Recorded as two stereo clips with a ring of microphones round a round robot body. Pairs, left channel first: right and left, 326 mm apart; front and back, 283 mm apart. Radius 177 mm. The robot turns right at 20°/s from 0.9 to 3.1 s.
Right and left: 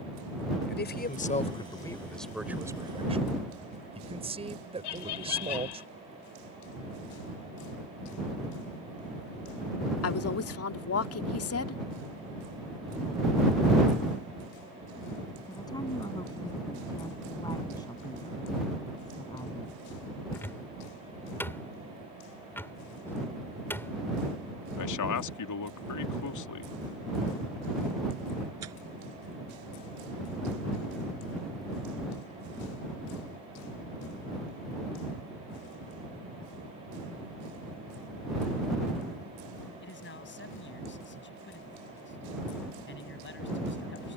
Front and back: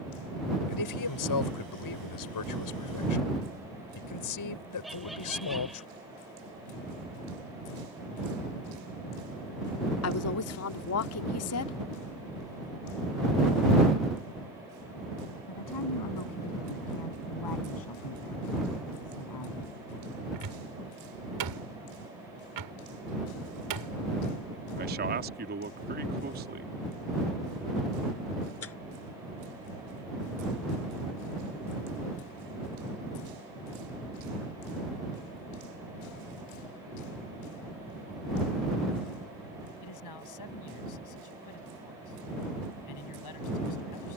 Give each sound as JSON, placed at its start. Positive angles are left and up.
{"t": 0.7, "sound": "a man speaking", "azimuth_deg": -30}
{"t": 4.8, "sound": "laughter", "azimuth_deg": -90}
{"t": 10.0, "sound": "a woman speaking", "azimuth_deg": -40}
{"t": 15.5, "sound": "a woman speaking", "azimuth_deg": -10}
{"t": 20.3, "sound": "a cupboard door", "azimuth_deg": -175}
{"t": 24.8, "sound": "a man speaking", "azimuth_deg": -120}
{"t": 28.6, "sound": "tearing paper", "azimuth_deg": 40}
{"t": 39.8, "sound": "a man speaking", "azimuth_deg": -30}